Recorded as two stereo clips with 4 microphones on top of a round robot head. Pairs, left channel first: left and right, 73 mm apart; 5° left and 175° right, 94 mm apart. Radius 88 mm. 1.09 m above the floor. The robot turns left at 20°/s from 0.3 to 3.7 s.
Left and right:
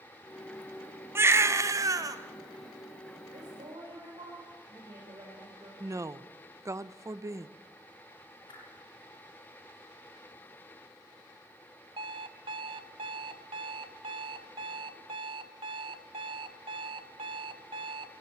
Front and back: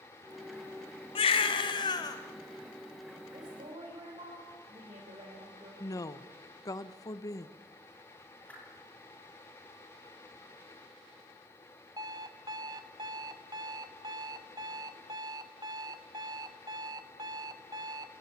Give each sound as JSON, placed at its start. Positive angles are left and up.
{"t": 1.1, "sound": "a baby crying", "azimuth_deg": -30, "distance_m": 1.6}
{"t": 3.3, "sound": "a woman speaking", "azimuth_deg": -125, "distance_m": 5.5}
{"t": 5.8, "sound": "a woman speaking", "azimuth_deg": -45, "distance_m": 1.2}
{"t": 8.5, "sound": "a whoosh", "azimuth_deg": 80, "distance_m": 5.0}
{"t": 12.0, "sound": "an alarm clock", "azimuth_deg": -115, "distance_m": 0.6}